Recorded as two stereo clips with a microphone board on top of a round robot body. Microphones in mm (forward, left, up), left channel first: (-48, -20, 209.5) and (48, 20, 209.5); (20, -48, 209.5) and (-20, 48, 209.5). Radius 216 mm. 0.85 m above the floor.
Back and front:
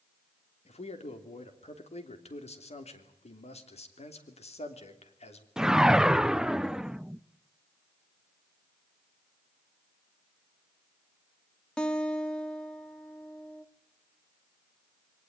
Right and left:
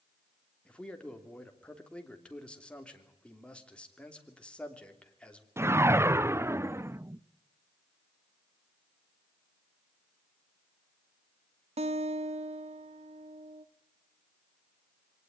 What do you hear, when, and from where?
0.7 s a man speaking: 150° right, 3 m
5.6 s a whoosh: 100° left, 0.8 m
11.8 s a guitar: 120° left, 1.5 m